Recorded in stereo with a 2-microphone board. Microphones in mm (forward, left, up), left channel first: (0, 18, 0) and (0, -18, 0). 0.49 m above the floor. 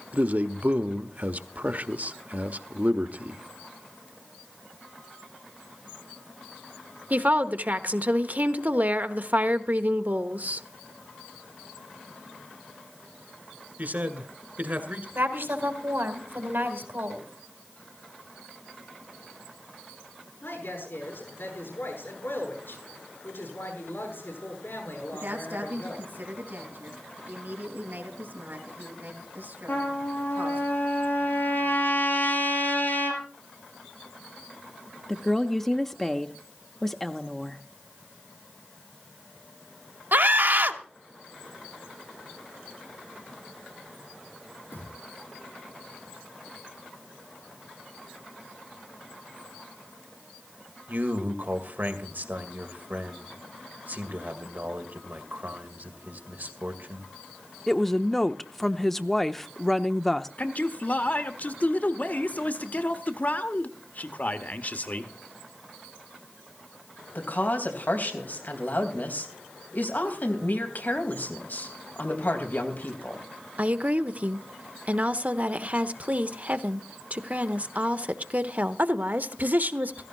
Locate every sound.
0.1 s a man speaking: 45° right (ahead or behind), 1.1 m
7.1 s a woman speaking: 50° right (ahead or behind), 1.1 m
13.8 s a man speaking: 50° right (ahead or behind), 2.5 m
15.2 s a woman speaking: 70° right (ahead or behind), 3.5 m
20.4 s a woman speaking: 75° left (ahead or behind), 7.5 m
25.1 s a woman speaking: 65° right (ahead or behind), 4 m
29.7 s a trumpet: 65° left (ahead or behind), 4.5 m
35.1 s a woman speaking: 10° left (ahead or behind), 0.8 m
40.1 s a scream: 65° right (ahead or behind), 1.7 m
44.7 s a thud: 65° left (ahead or behind), 9 m
50.9 s a man speaking: 55° right (ahead or behind), 2 m
57.7 s a woman speaking: 5° left (ahead or behind), 0.7 m
60.4 s a man speaking: 45° left (ahead or behind), 1.3 m
67.2 s a woman speaking: 55° left (ahead or behind), 3.5 m
73.6 s a woman speaking: 45° right (ahead or behind), 1.0 m
78.8 s a woman speaking: 55° right (ahead or behind), 1.1 m